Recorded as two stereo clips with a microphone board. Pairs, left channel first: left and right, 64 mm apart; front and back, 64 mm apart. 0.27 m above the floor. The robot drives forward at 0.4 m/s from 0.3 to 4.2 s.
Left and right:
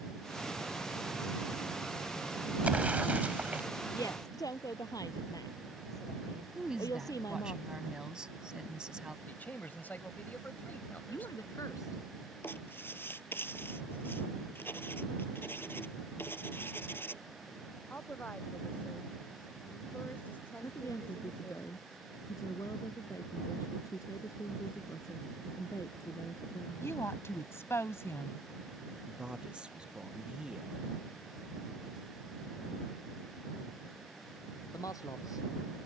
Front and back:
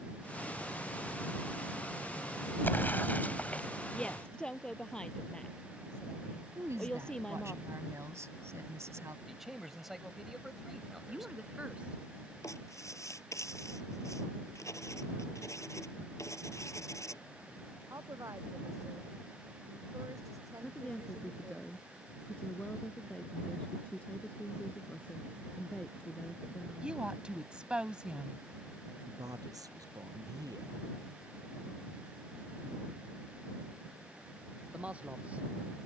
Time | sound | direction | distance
2.6 | an explosion | 35° right | ?
3.9 | a woman speaking | 75° left | ?
6.5 | a woman speaking | 165° right | ?
9.3 | a man speaking | 95° left | ?
11.1 | a woman speaking | 110° left | ?
12.4 | writing | 35° left | ?
17.9 | a woman speaking | 150° left | ?
20.6 | a woman speaking | 70° left | ?
26.8 | a woman speaking | 110° left | ?
29.1 | a man speaking | 165° right | ?
34.7 | a man speaking | 110° left | ?